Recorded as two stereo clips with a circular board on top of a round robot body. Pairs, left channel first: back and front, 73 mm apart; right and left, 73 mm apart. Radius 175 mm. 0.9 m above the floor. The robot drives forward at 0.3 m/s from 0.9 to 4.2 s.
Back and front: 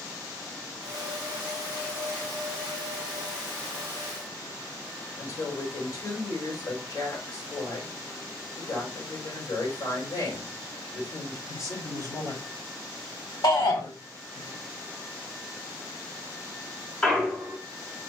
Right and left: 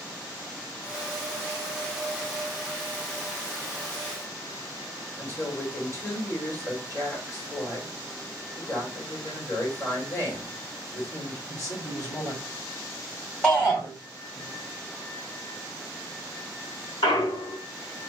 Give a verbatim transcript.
Until within two years of Jack's flight, the doctor had been a very fine man, with whom he considered his mother. Oh!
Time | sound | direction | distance
5.2 | a woman speaking | 145° right | 4 m
11.5 | a man speaking | 145° right | 3.5 m
13.4 | a shout | 170° right | 4 m
17.0 | a clunk | 100° right | 0.5 m